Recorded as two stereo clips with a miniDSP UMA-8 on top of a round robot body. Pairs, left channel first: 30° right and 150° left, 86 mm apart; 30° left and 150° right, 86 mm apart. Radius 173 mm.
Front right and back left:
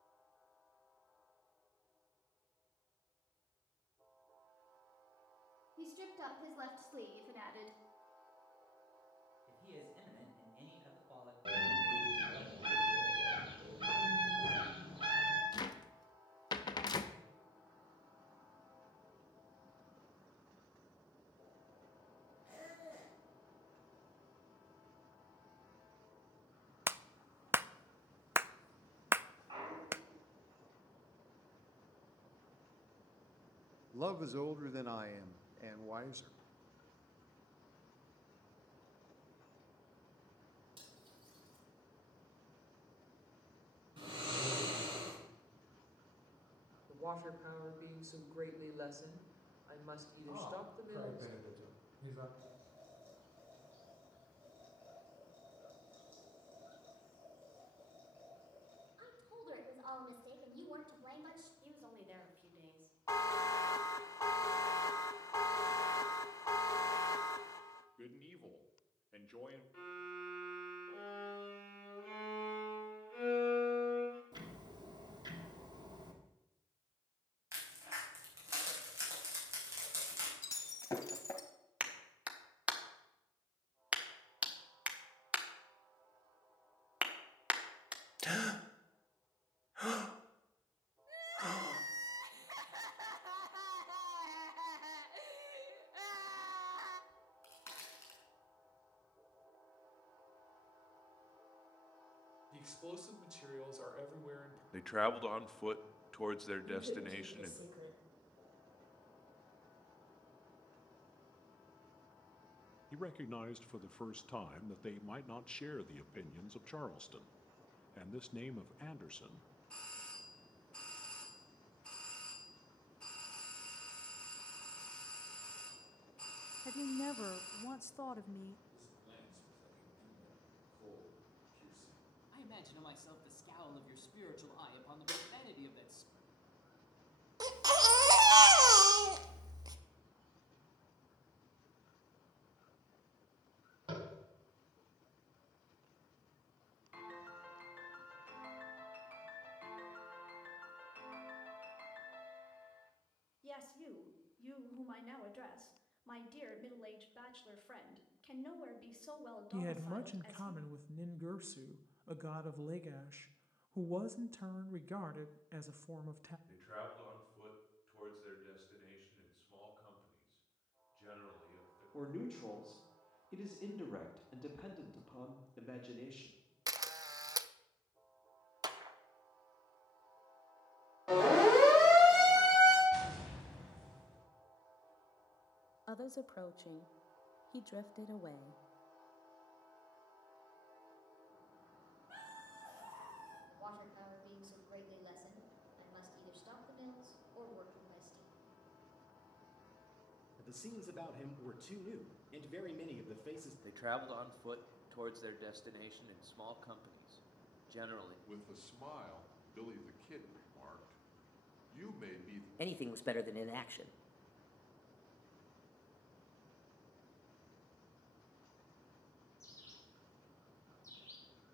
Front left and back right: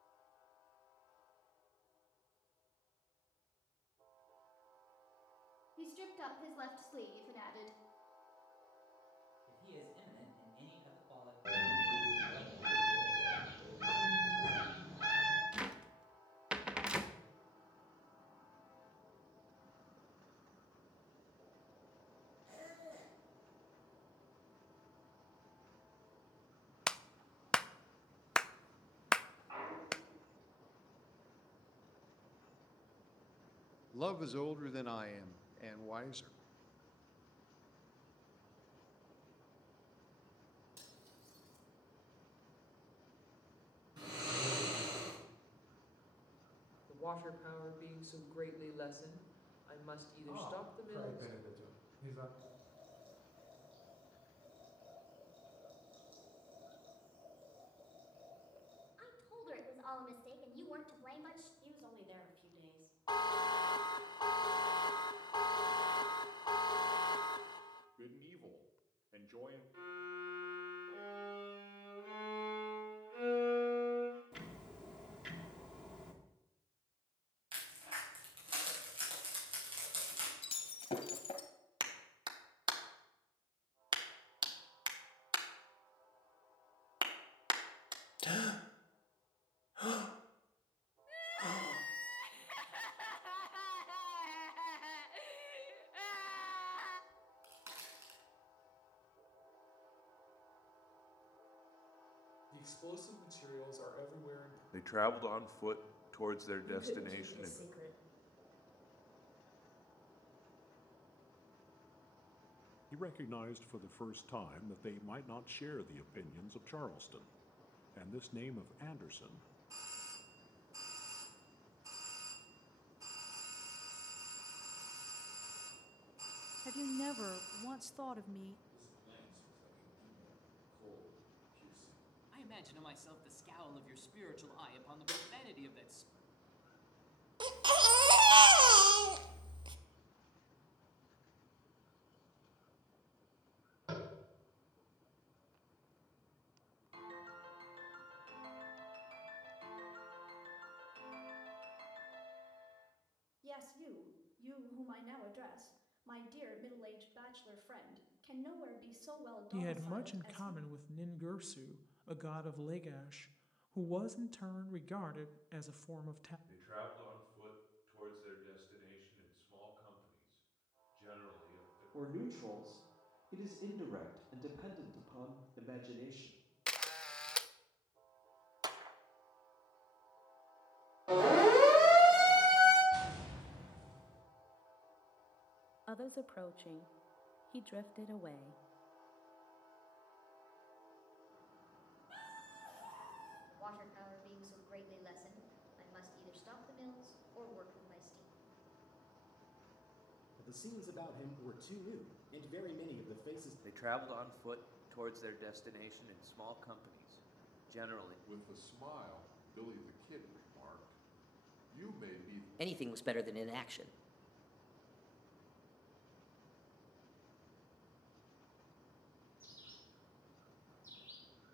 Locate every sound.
5.8 s a woman speaking: 125° left, 2 m; by 7.8 s 75° left, 2 m
9.5 s a man speaking: 140° right, 3 m
11.4 s a scream: 155° left, 4.5 m
15.5 s a cupboard door: 70° right, 0.8 m
22.4 s a squeak: 135° right, 5 m
26.9 s a clap: 105° left, 0.6 m
29.5 s a clunk: 175° left, 4.5 m
33.9 s a man speaking: 115° left, 0.9 m
40.8 s cutlery clinking: 150° left, 4 m
44.0 s snoring: 175° left, 6 m
46.9 s a woman speaking: 95° left, 2.5 m
50.3 s a man speaking: 175° left, 4.5 m
52.4 s boiling: 145° right, 5 m
59.0 s a woman speaking: 135° left, 3 m
61.6 s a woman speaking: 145° right, 3.5 m
63.1 s a buzzer: 15° left, 1.2 m
68.0 s a man speaking: 110° right, 2.0 m
69.7 s a violin: 110° right, 7 m
74.3 s ticking: 130° left, 3 m
77.5 s a crack: 155° right, 6 m
80.4 s breaking glass: 25° left, 1.2 m
81.8 s a clap: 135° right, 1.7 m
88.2 s a gasp: 55° left, 0.9 m
91.1 s crying: 105° left, 0.9 m
97.1 s a crack: 95° right, 5 m
102.5 s a man speaking: 70° left, 2.5 m
104.7 s a man speaking: 55° left, 1.0 m
106.6 s a woman speaking: 160° left, 3.5 m
112.9 s a man speaking: 30° left, 0.7 m
119.7 s a doorbell: 105° right, 3 m
126.7 s a woman speaking: 65° right, 0.7 m
128.7 s a man speaking: 120° right, 10 m
132.3 s a man speaking: 60° right, 1.7 m
135.1 s a snare drum: 160° right, 8.5 m
137.4 s a baby crying: 170° right, 1.0 m
143.9 s tapping: 165° left, 5 m
146.9 s a piano: 140° right, 1.9 m
153.4 s a woman speaking: 110° right, 2.5 m
159.5 s a woman speaking: 130° left, 1.1 m
166.5 s a man speaking: 120° right, 9 m
171.9 s a man speaking: 110° right, 2 m
176.7 s a camera shutter: 110° left, 0.7 m
178.6 s a clap: straight behind, 1.2 m
181.1 s a siren: 125° right, 8.5 m
182.9 s an explosion: 120° right, 5 m
185.9 s a woman speaking: 35° right, 0.8 m
192.1 s laughter: 150° right, 10 m
193.5 s a woman speaking: 130° left, 3 m
200.4 s a man speaking: 55° left, 1.6 m
203.6 s a man speaking: 170° left, 1.1 m
208.3 s a man speaking: 130° right, 2 m
212.6 s a man speaking: 60° right, 1.0 m
219.4 s a bird: 85° right, 4 m